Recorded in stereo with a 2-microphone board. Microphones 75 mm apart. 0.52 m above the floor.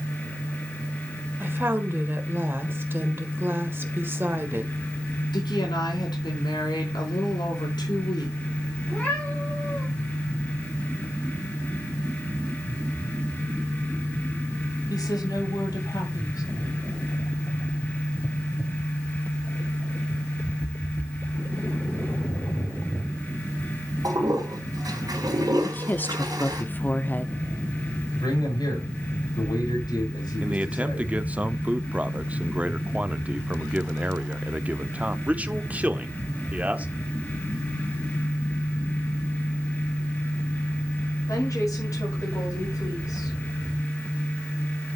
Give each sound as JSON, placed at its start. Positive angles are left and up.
{"t": 1.4, "sound": "a woman speaking", "side_deg": -30, "distance_m": 1.6}
{"t": 5.3, "sound": "a woman speaking", "side_deg": 75, "distance_m": 5.0}
{"t": 8.9, "sound": "a cat meowing", "side_deg": 20, "distance_m": 4.0}
{"t": 14.9, "sound": "a woman speaking", "side_deg": 60, "distance_m": 2.5}
{"t": 24.0, "sound": "a toilet flushing", "side_deg": -55, "distance_m": 4.0}
{"t": 25.6, "sound": "a woman speaking", "side_deg": 25, "distance_m": 0.7}
{"t": 28.2, "sound": "a man speaking", "side_deg": 75, "distance_m": 4.5}
{"t": 30.4, "sound": "a man speaking", "side_deg": -20, "distance_m": 0.6}
{"t": 35.3, "sound": "a man speaking", "side_deg": -20, "distance_m": 1.0}
{"t": 41.3, "sound": "a woman speaking", "side_deg": 50, "distance_m": 6.5}